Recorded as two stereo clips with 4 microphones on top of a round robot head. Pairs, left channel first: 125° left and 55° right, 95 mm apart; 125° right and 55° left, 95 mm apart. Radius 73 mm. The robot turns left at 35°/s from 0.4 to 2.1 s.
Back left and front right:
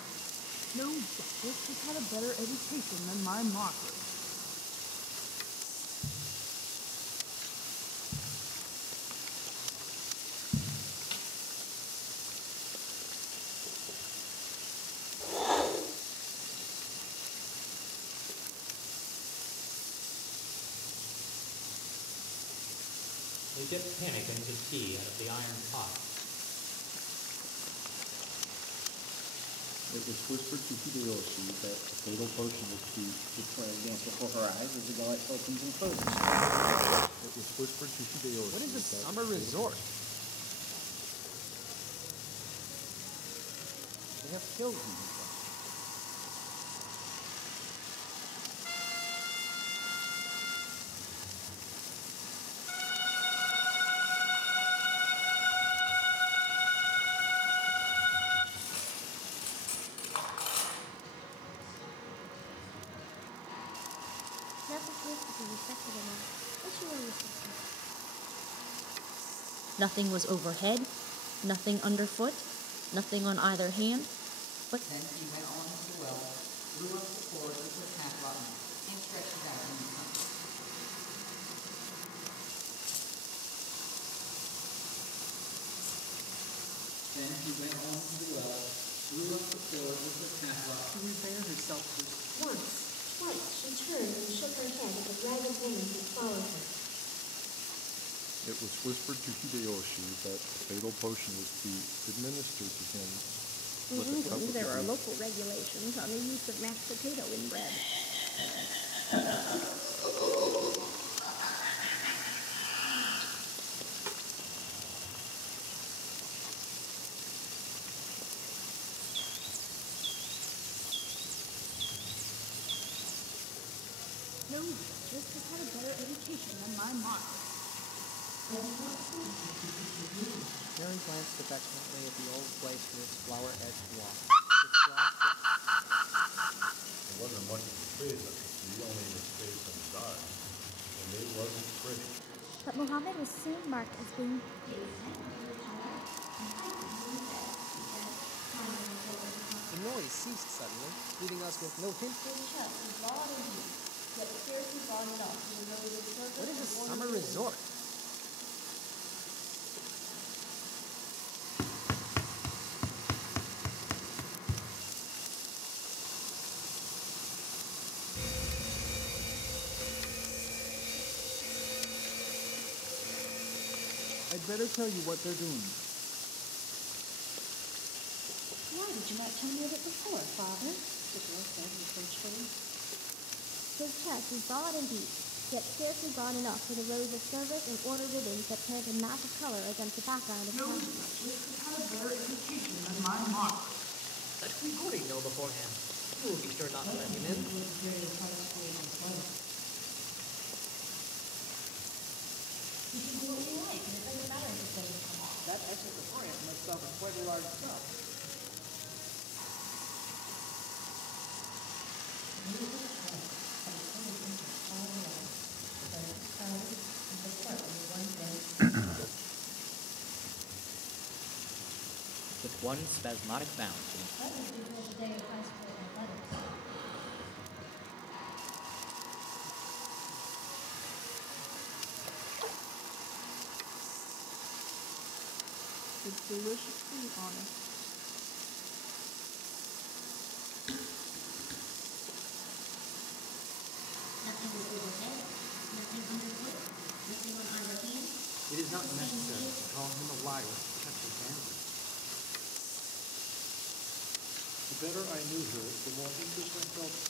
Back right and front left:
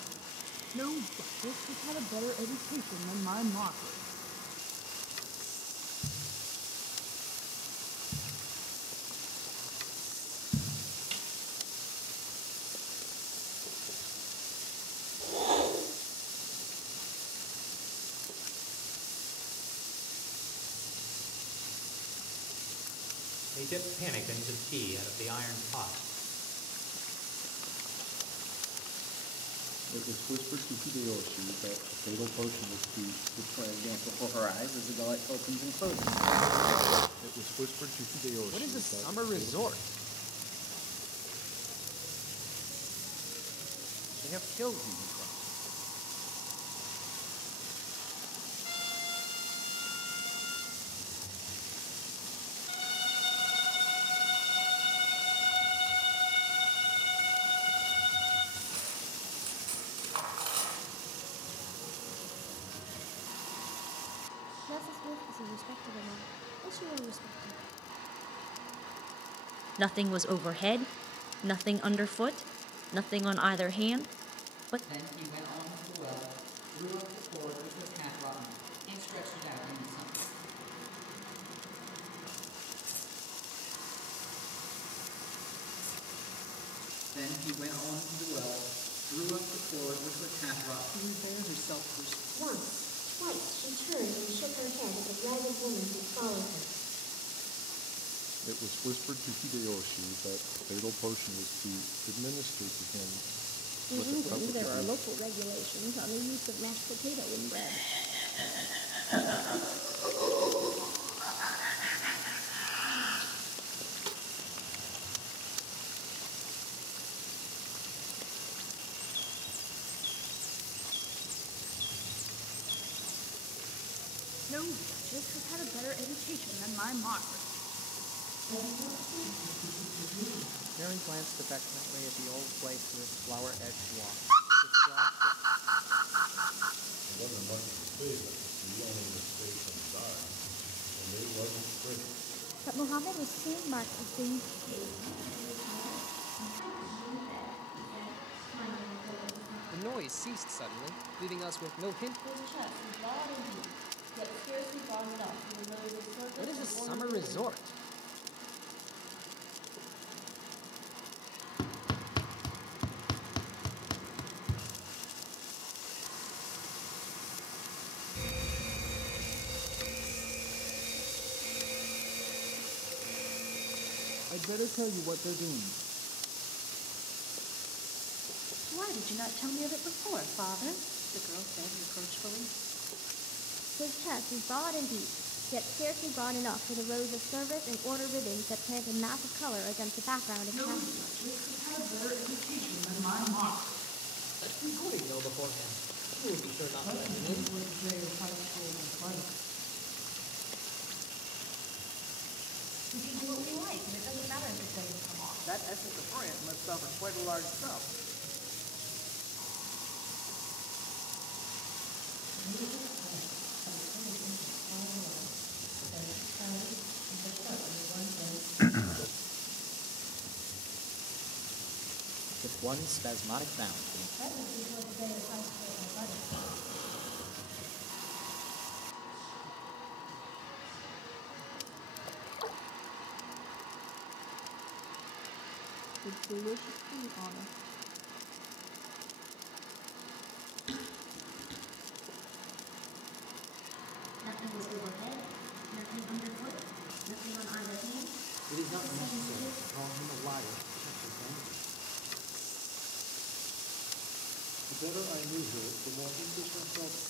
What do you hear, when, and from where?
0.7 s a woman speaking: 120° left, 0.7 m; by 4.0 s 70° left, 0.7 m
6.0 s a thud: 70° right, 4 m
11.1 s a snare drum: 80° left, 2.5 m
15.2 s a whoosh: 35° left, 1.0 m
23.6 s a man speaking: 160° left, 3.5 m
29.9 s a man speaking: 90° left, 1.5 m
33.5 s a man speaking: 75° right, 1.9 m
35.8 s a zipper: 5° left, 0.5 m
37.2 s a man speaking: 120° left, 1.1 m
38.5 s a man speaking: 90° right, 0.8 m
44.2 s a man speaking: 35° right, 0.9 m
48.6 s a trumpet: 160° right, 6 m
52.7 s a violin: 160° right, 1.4 m
58.6 s cutlery clinking: 90° left, 6 m
64.7 s a woman speaking: 20° left, 1.0 m
69.8 s a woman speaking: 30° right, 0.7 m
74.9 s a man speaking: 80° left, 6.5 m
80.1 s crumpling: 160° left, 1.7 m
87.1 s a man speaking: 150° left, 9.5 m
90.9 s a woman speaking: 110° right, 1.9 m
92.3 s a woman speaking: 100° left, 4 m
98.4 s a man speaking: 10° left, 0.8 m
103.9 s a woman speaking: 60° left, 1.1 m
107.5 s laughter: 145° left, 7.5 m
114.1 s a snare drum: 10° left, 1.1 m
119.0 s a bird: 60° right, 1.5 m
124.5 s a woman speaking: 40° right, 1.9 m
128.5 s a woman speaking: 45° left, 8.5 m
130.8 s a man speaking: 110° left, 1.0 m
134.3 s a scream: 20° left, 1.1 m
137.1 s a man speaking: 50° left, 4 m
142.7 s a woman speaking: 175° right, 1.2 m
144.7 s a woman speaking: 55° left, 8.5 m
149.7 s a man speaking: 30° right, 0.6 m
152.2 s a woman speaking: 90° left, 4.5 m
156.4 s a man speaking: 95° right, 0.7 m
161.6 s hammering: 170° right, 1.2 m
168.2 s an alarm: 65° left, 8.5 m
174.3 s a man speaking: 60° left, 0.9 m
178.7 s a woman speaking: 50° right, 2 m
183.8 s a woman speaking: 55° right, 0.9 m
190.5 s a woman speaking: 25° left, 9 m
194.4 s a man speaking: 160° right, 3 m
196.8 s a woman speaking: 125° left, 6.5 m
202.9 s a woman speaking: 10° right, 5.5 m
205.5 s a man speaking: 55° right, 2.5 m
212.4 s a woman speaking: 30° left, 6.5 m
218.6 s throat clearing: 85° right, 0.5 m
222.4 s a man speaking: 15° left, 1.5 m
224.2 s a woman speaking: 110° left, 4.5 m
226.2 s breathing: 105° right, 3.5 m
232.0 s a splash: 85° right, 0.7 m
236.0 s a woman speaking: 160° right, 0.9 m
240.7 s dishes clattering: 40° left, 9 m
244.2 s a woman speaking: 110° left, 8.5 m
248.5 s a man speaking: 30° left, 2.5 m
254.7 s a man speaking: 25° left, 2 m